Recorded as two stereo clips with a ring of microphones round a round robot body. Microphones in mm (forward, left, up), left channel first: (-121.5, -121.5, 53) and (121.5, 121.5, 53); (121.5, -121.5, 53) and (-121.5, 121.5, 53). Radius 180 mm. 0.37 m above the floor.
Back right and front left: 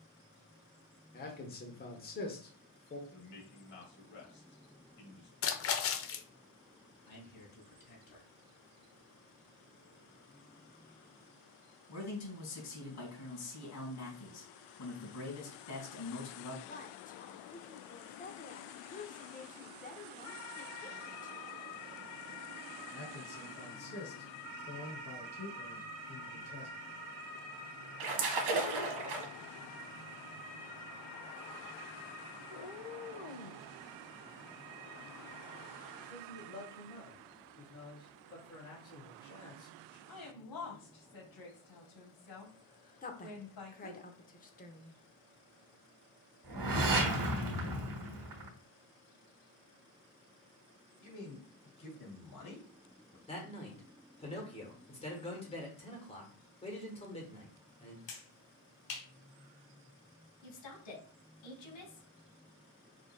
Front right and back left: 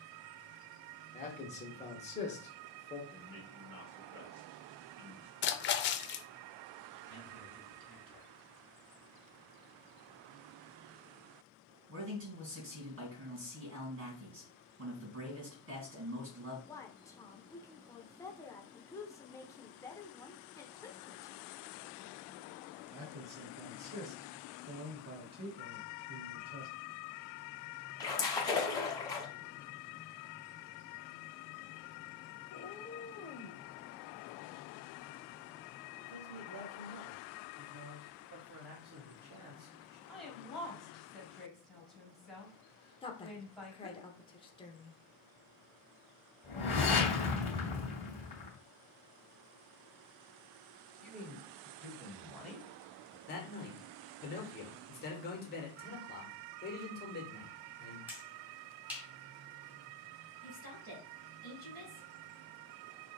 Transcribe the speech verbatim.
Atkinson found cyst. Fulton making mouth arrest. Worthington was succeeded by Colonel C. L. Matthews, one of the bravest, best, and most loved. Why, Tom, we can afford better attributes and make you better ones to fix it. Atkinson found cyst formed by a tapeworm being tested. But for an accident or chance. I am lost, said Drakestail to himself. Stop that, cried Alcatraz sternly. You mean drinking money? That night, Pinocchio, instead of going to bed at ten o'clock, waited until midnight and... You stopped it, ain't you, miss?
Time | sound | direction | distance
1.1 | a man speaking | 100° right | 1.1 m
3.1 | a man speaking | 170° left | 2 m
5.4 | a splash | 95° right | 0.6 m
7.0 | a man speaking | 170° right | 3 m
11.9 | a man speaking | 170° right | 3.5 m
16.6 | a woman speaking | 110° right | 0.8 m
22.9 | a man speaking | 170° left | 2.5 m
28.0 | a splash | 35° left | 1.4 m
32.5 | a cat meowing | 115° right | 0.5 m
36.0 | a man speaking | straight behind | 2.0 m
40.1 | a woman speaking | 135° right | 2.5 m
43.0 | a woman speaking | 100° right | 0.8 m
46.4 | a whoosh | 25° left | 2 m
51.0 | a man speaking | 130° right | 2.5 m
53.3 | a man speaking | 75° right | 1.6 m
58.1 | a finger snap | 140° right | 2.5 m
60.4 | a woman speaking | 165° right | 3 m